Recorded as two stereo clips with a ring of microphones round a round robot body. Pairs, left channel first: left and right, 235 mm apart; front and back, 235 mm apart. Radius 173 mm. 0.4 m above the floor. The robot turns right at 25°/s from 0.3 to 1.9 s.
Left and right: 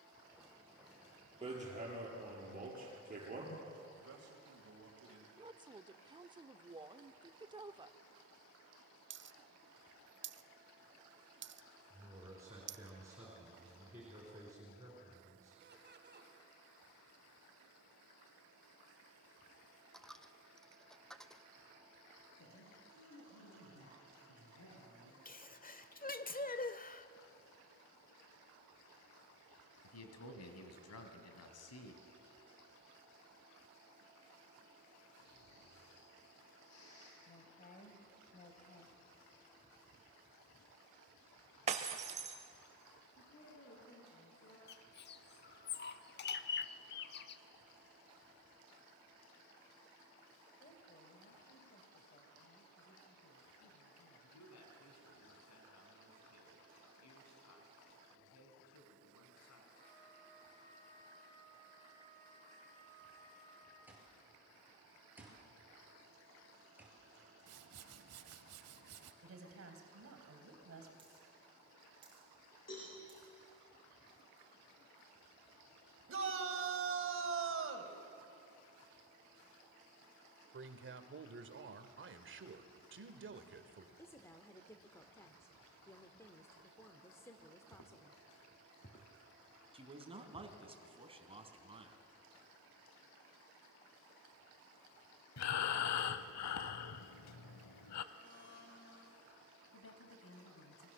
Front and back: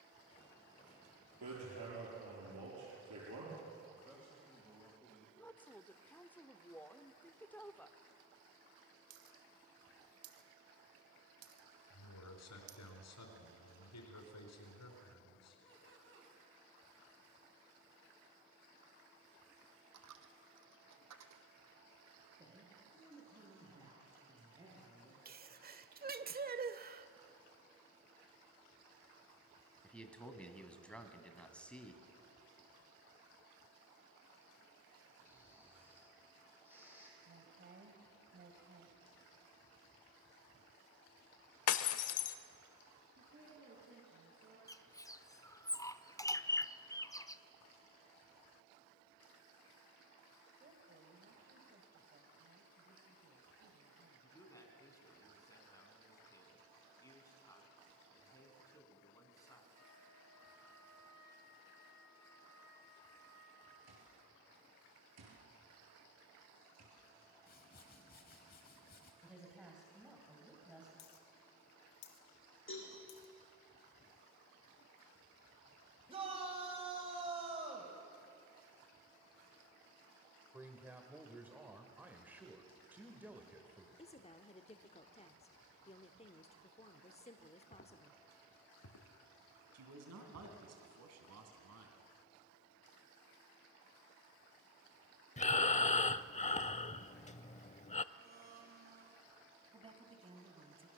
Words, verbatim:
Let's have a watch. Take one. What sort of council of war and think it over? Nora sat down suddenly and hid her face in her hands. If he had told me that he was drunk and did not see. Okay, okay. It is a task not for husbands. Green cap holders are, I am sure, too delicate for... Isabel had a difficult task. The only thing was to perform as simply as possible. She was not like this before she lost her mind. Rebecca began the words of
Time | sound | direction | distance
1.4 | hammering | 155° right | 7 m
4.0 | a man speaking | 100° right | 2.5 m
5.4 | a woman speaking | 70° right | 0.8 m
9.1 | a dropped coin | 135° right | 0.7 m
11.9 | a man speaking | 10° right | 4 m
15.6 | laughter | 130° right | 2.5 m
19.9 | a dropped coin | straight behind | 1.5 m
22.4 | a woman speaking | 110° left | 7 m
25.2 | a sneeze | 135° left | 1.3 m
29.8 | a man speaking | 85° left | 3 m
35.2 | snoring | 100° left | 7 m
37.2 | a woman speaking | 140° left | 3 m
41.7 | breaking glass | 25° right | 0.6 m
43.2 | a woman speaking | 135° left | 7 m
44.7 | a bird | 75° left | 0.7 m
50.6 | a woman speaking | 135° left | 3 m
54.2 | a man speaking | 75° left | 5 m
59.7 | a flute | 35° left | 4.5 m
63.9 | an alarm clock | 170° right | 6 m
67.5 | a whoosh | 60° right | 0.8 m
69.2 | a woman speaking | 95° right | 3 m
71.0 | a dropped coin | 15° right | 2 m
72.7 | a cowbell | 35° left | 7.5 m
76.1 | a shout | 110° right | 3 m
80.5 | a man speaking | 100° right | 1.6 m
84.0 | a woman speaking | 25° left | 0.9 m
87.7 | footsteps | 50° left | 3.5 m
89.7 | a man speaking | 155° right | 3.5 m
95.4 | breathing | 65° left | 0.6 m
98.1 | a blender | 130° left | 5 m
99.7 | a woman speaking | 115° left | 3 m